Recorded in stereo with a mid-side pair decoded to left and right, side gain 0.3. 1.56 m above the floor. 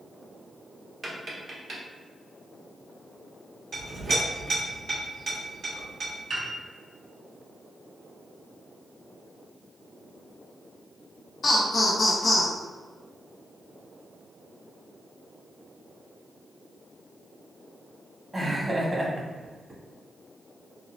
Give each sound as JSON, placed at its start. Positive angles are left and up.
{"t": 1.0, "sound": "tapping", "azimuth_deg": -55, "distance_m": 1.0}
{"t": 3.7, "sound": "a clink", "azimuth_deg": -70, "distance_m": 1.6}
{"t": 6.3, "sound": "a piano", "azimuth_deg": -55, "distance_m": 1.5}
{"t": 11.4, "sound": "laughter", "azimuth_deg": 55, "distance_m": 1.1}
{"t": 18.3, "sound": "laughter", "azimuth_deg": -30, "distance_m": 1.1}